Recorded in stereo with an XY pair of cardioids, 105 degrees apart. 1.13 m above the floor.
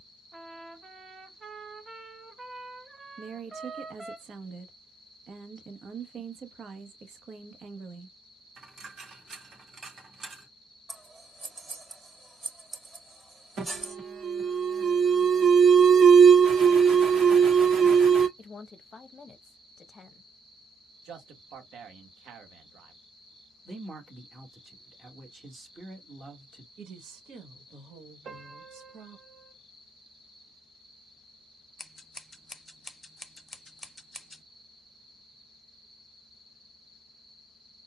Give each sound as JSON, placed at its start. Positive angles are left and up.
{"t": 0.3, "sound": "a trumpet", "azimuth_deg": -30, "distance_m": 1.2}
{"t": 3.2, "sound": "a woman speaking", "azimuth_deg": -55, "distance_m": 1.1}
{"t": 8.6, "sound": "a dropped coin", "azimuth_deg": -50, "distance_m": 1.5}
{"t": 10.9, "sound": "scissors", "azimuth_deg": -30, "distance_m": 2.5}
{"t": 13.6, "sound": "an alarm", "azimuth_deg": -50, "distance_m": 1.8}
{"t": 18.4, "sound": "a woman speaking", "azimuth_deg": 35, "distance_m": 0.8}
{"t": 21.1, "sound": "a man speaking", "azimuth_deg": -65, "distance_m": 1.2}
{"t": 23.6, "sound": "a man speaking", "azimuth_deg": -35, "distance_m": 1.7}
{"t": 26.8, "sound": "a woman speaking", "azimuth_deg": -70, "distance_m": 1.5}
{"t": 28.2, "sound": "a piano", "azimuth_deg": -55, "distance_m": 1.7}
{"t": 31.8, "sound": "scissors", "azimuth_deg": 20, "distance_m": 0.9}